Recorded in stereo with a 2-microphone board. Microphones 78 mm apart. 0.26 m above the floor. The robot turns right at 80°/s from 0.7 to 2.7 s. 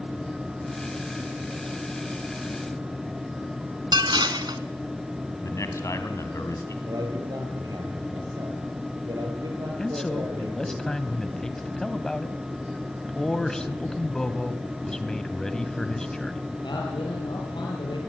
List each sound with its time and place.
3.9 s dishes clattering: 65° right (ahead or behind), 1.5 m
5.4 s a man speaking: 40° left (ahead or behind), 2.5 m
6.8 s a man speaking: 60° right (ahead or behind), 7 m
9.8 s a man speaking: 10° left (ahead or behind), 1.7 m
16.6 s a man speaking: 75° left (ahead or behind), 5.5 m